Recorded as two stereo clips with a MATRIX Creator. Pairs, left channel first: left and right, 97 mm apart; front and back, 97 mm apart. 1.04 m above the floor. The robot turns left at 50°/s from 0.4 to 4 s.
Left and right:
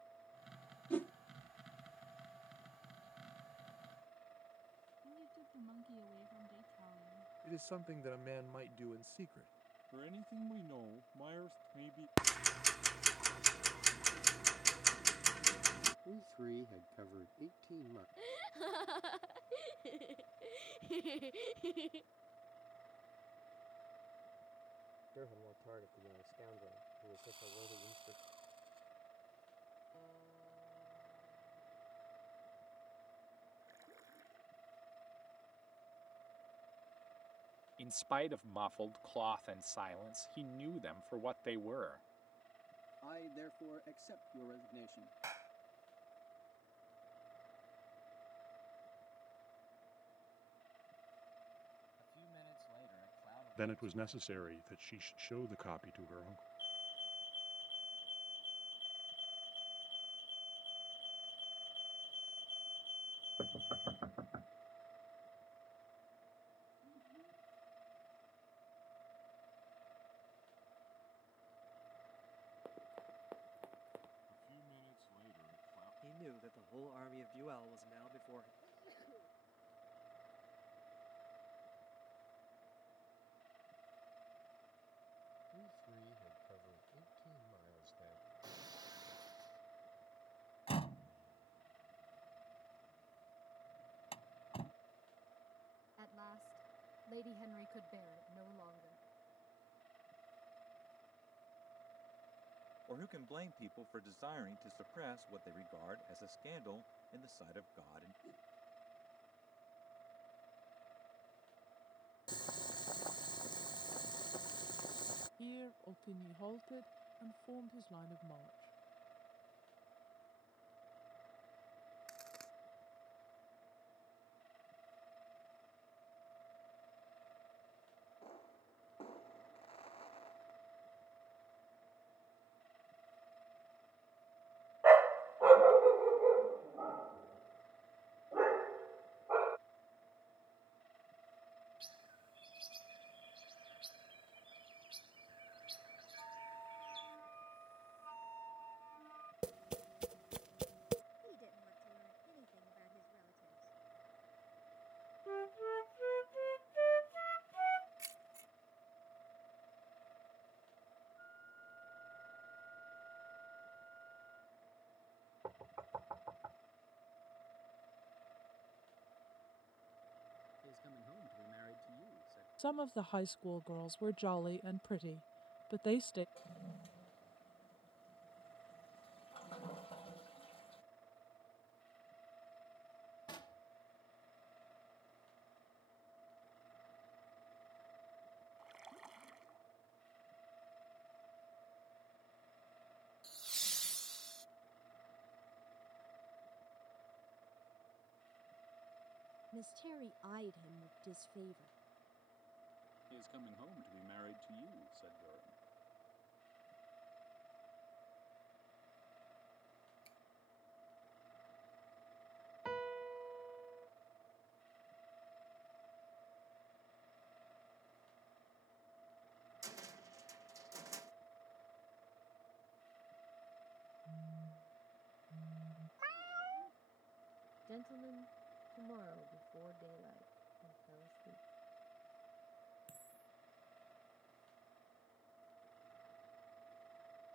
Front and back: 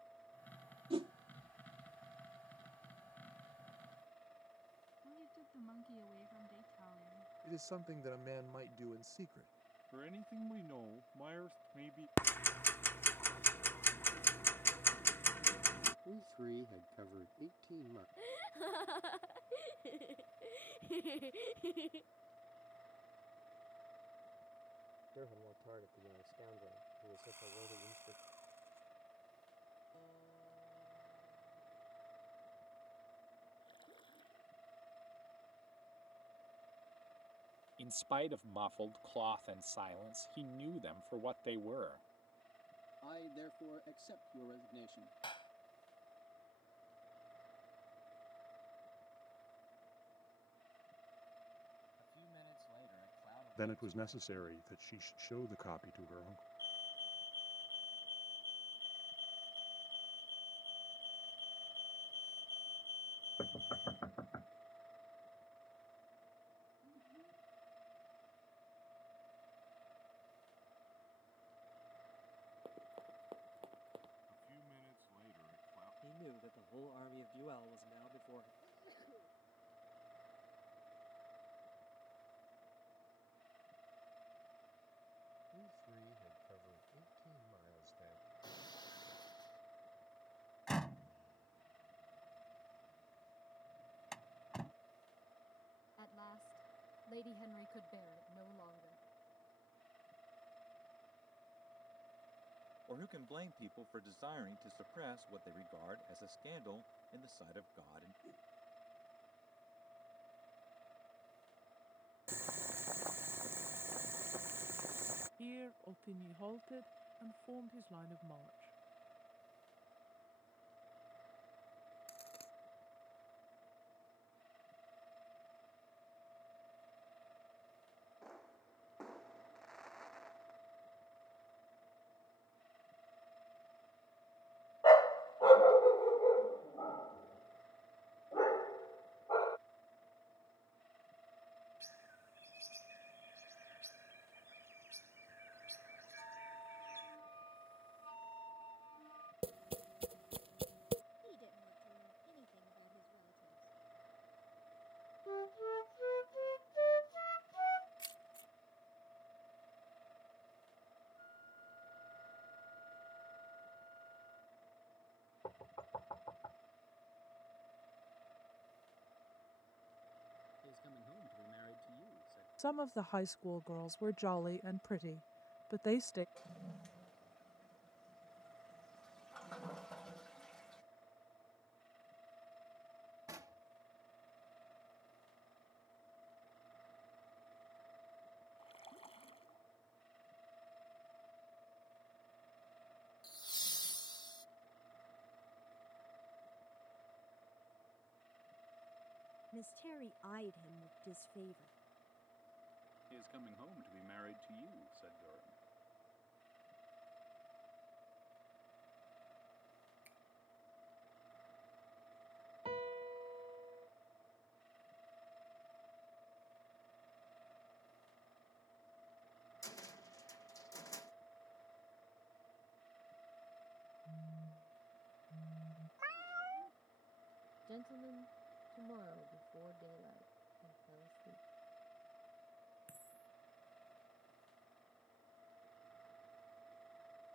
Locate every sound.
0.9 s a whoosh: 165° left; by 1.1 s 155° left
5.0 s a woman speaking: 80° right
7.4 s a man speaking: 150° right
9.9 s a man speaking: 105° right
12.2 s ticking: 5° left
16.1 s a man speaking: 135° right
18.2 s laughter: 25° left
25.1 s a man speaking: 145° right
27.1 s sawing: 115° right
29.9 s a guitar: 15° left
33.6 s a splash: 35° right
37.8 s a man speaking: 170° right
43.0 s a man speaking: 30° left
45.2 s a clap: 30° right
52.0 s a man speaking: 45° left
53.6 s a man speaking: 15° right
56.6 s a fire alarm: 50° left
63.4 s knocking: 55° right
66.8 s a child speaking: 130° right
72.7 s running footsteps: 175° right; by 74.1 s 160° right
74.3 s a man speaking: 110° left
76.0 s a man speaking: straight ahead
78.6 s a sneeze: 45° left
85.5 s a man speaking: 130° right
88.4 s breaking glass: 45° right
90.7 s a door slam: 85° left
96.0 s a woman speaking: 40° right
102.9 s a man speaking: 140° right
108.2 s a whoosh: 65° left
112.3 s boiling: 115° left
115.4 s a woman speaking: 115° left
122.1 s a crack: 5° left
128.2 s a pop: 85° left
134.8 s a dog barking: 30° right
141.8 s a bird: 115° right
146.2 s a flute: 25° left
149.4 s tapping: 170° right
151.2 s a woman speaking: 25° right
155.3 s a flute: 25° left
158.0 s keys jangling: 40° right
161.2 s a flute: 15° left
165.4 s knocking: 35° right
170.6 s a man speaking: 40° right
172.6 s a woman speaking: 60° left
176.3 s a toilet flushing: 85° left
183.3 s knocking: 125° left
188.6 s a splash: 5° right
193.2 s laughter: 5° left
199.5 s a woman speaking: 65° right
203.1 s a man speaking: 110° right
210.1 s a finger snap: 110° left
212.7 s a piano: 175° right
219.6 s a cupboard door: 45° right
224.1 s a phone buzzing: 20° right
226.0 s a cat meowing: 130° right
227.7 s a woman speaking: 145° right
232.9 s a dropped coin: 70° right